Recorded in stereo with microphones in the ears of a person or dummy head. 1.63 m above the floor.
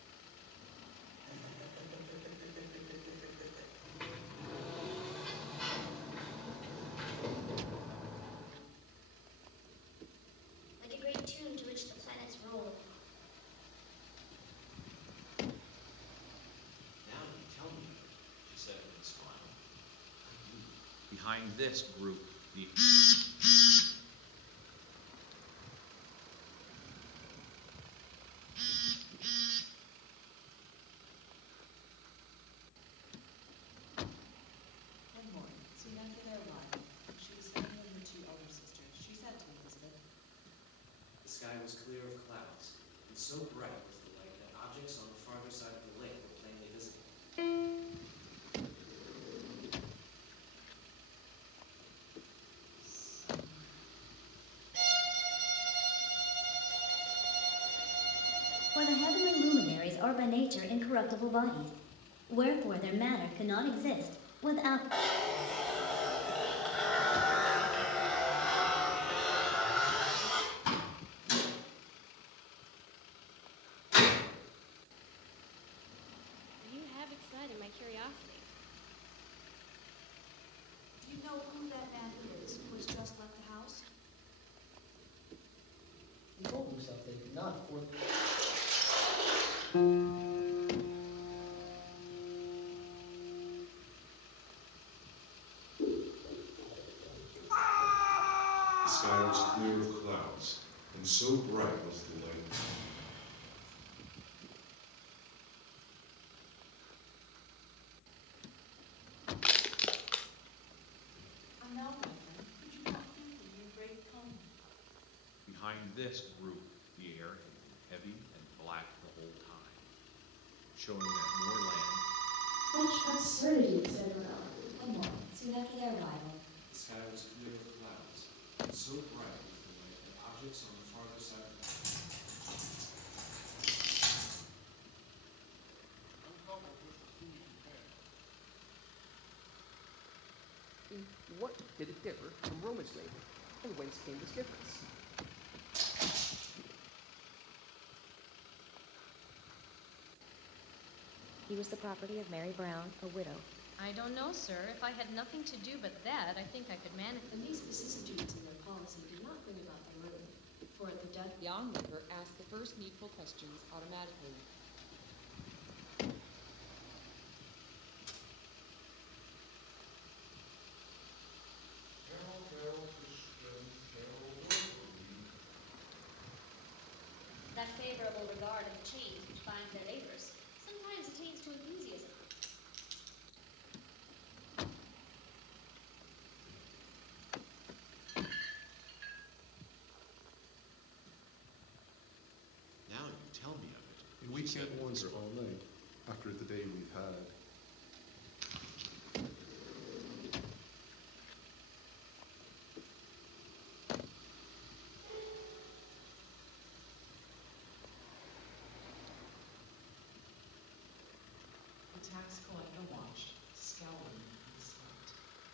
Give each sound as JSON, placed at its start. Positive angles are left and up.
{"t": 1.2, "sound": "laughter", "side_deg": -40, "distance_m": 7.0}
{"t": 3.8, "sound": "a sliding door", "side_deg": 5, "distance_m": 2.5}
{"t": 10.8, "sound": "a woman speaking", "side_deg": 70, "distance_m": 8.0}
{"t": 17.0, "sound": "a man speaking", "side_deg": 80, "distance_m": 5.5}
{"t": 21.1, "sound": "a man speaking", "side_deg": -65, "distance_m": 1.3}
{"t": 22.8, "sound": "a phone buzzing", "side_deg": 65, "distance_m": 1.4}
{"t": 28.6, "sound": "a phone buzzing", "side_deg": -40, "distance_m": 0.8}
{"t": 35.1, "sound": "a woman speaking", "side_deg": 60, "distance_m": 3.5}
{"t": 41.2, "sound": "a man speaking", "side_deg": 80, "distance_m": 4.0}
{"t": 47.4, "sound": "a piano", "side_deg": 45, "distance_m": 0.6}
{"t": 52.8, "sound": "whispering", "side_deg": 25, "distance_m": 7.0}
{"t": 54.7, "sound": "a violin", "side_deg": -60, "distance_m": 6.0}
{"t": 58.8, "sound": "a woman speaking", "side_deg": 40, "distance_m": 2.5}
{"t": 64.9, "sound": "a zipper", "side_deg": 0, "distance_m": 2.5}
{"t": 70.7, "sound": "a door slam", "side_deg": 75, "distance_m": 7.0}
{"t": 76.6, "sound": "a woman speaking", "side_deg": -30, "distance_m": 0.7}
{"t": 81.0, "sound": "a woman speaking", "side_deg": 85, "distance_m": 3.0}
{"t": 86.4, "sound": "a man speaking", "side_deg": 10, "distance_m": 7.5}
{"t": 87.9, "sound": "a splash", "side_deg": -45, "distance_m": 6.0}
{"t": 89.7, "sound": "a piano", "side_deg": 80, "distance_m": 1.4}
{"t": 95.8, "sound": "scissors", "side_deg": 85, "distance_m": 3.0}
{"t": 97.5, "sound": "a scream", "side_deg": 60, "distance_m": 1.4}
{"t": 98.8, "sound": "a man speaking", "side_deg": -40, "distance_m": 8.0}
{"t": 102.5, "sound": "an explosion", "side_deg": 10, "distance_m": 8.5}
{"t": 109.4, "sound": "crushing", "side_deg": 10, "distance_m": 0.6}
{"t": 111.6, "sound": "a woman speaking", "side_deg": 35, "distance_m": 4.5}
{"t": 115.5, "sound": "a man speaking", "side_deg": 70, "distance_m": 1.5}
{"t": 121.0, "sound": "a phone ringing", "side_deg": -60, "distance_m": 1.2}
{"t": 122.7, "sound": "a woman speaking", "side_deg": -30, "distance_m": 8.0}
{"t": 124.8, "sound": "a woman speaking", "side_deg": -40, "distance_m": 7.5}
{"t": 126.7, "sound": "a man speaking", "side_deg": -30, "distance_m": 10.0}
{"t": 131.6, "sound": "typing on a keyboard", "side_deg": 15, "distance_m": 7.5}
{"t": 133.6, "sound": "cutlery clinking", "side_deg": 40, "distance_m": 1.2}
{"t": 136.2, "sound": "a man speaking", "side_deg": 35, "distance_m": 3.5}
{"t": 140.9, "sound": "a man speaking", "side_deg": -5, "distance_m": 0.7}
{"t": 145.7, "sound": "a splash", "side_deg": -35, "distance_m": 3.0}
{"t": 151.5, "sound": "a woman speaking", "side_deg": -10, "distance_m": 0.6}
{"t": 153.8, "sound": "a woman speaking", "side_deg": 60, "distance_m": 1.2}
{"t": 157.3, "sound": "a woman speaking", "side_deg": 80, "distance_m": 4.5}
{"t": 161.4, "sound": "a woman speaking", "side_deg": -25, "distance_m": 0.8}
{"t": 168.1, "sound": "a dropped coin", "side_deg": 65, "distance_m": 7.5}
{"t": 172.1, "sound": "a man speaking", "side_deg": -50, "distance_m": 7.0}
{"t": 174.4, "sound": "dripping", "side_deg": -50, "distance_m": 1.9}
{"t": 177.5, "sound": "a woman speaking", "side_deg": 45, "distance_m": 3.5}
{"t": 182.3, "sound": "a crack", "side_deg": -45, "distance_m": 1.6}
{"t": 188.1, "sound": "a clink", "side_deg": -60, "distance_m": 2.5}
{"t": 192.9, "sound": "a man speaking", "side_deg": -65, "distance_m": 1.4}
{"t": 194.2, "sound": "a man speaking", "side_deg": 60, "distance_m": 1.7}
{"t": 198.4, "sound": "crumpling", "side_deg": -35, "distance_m": 1.2}
{"t": 205.0, "sound": "a piano", "side_deg": -45, "distance_m": 3.5}
{"t": 211.9, "sound": "a woman speaking", "side_deg": 65, "distance_m": 7.0}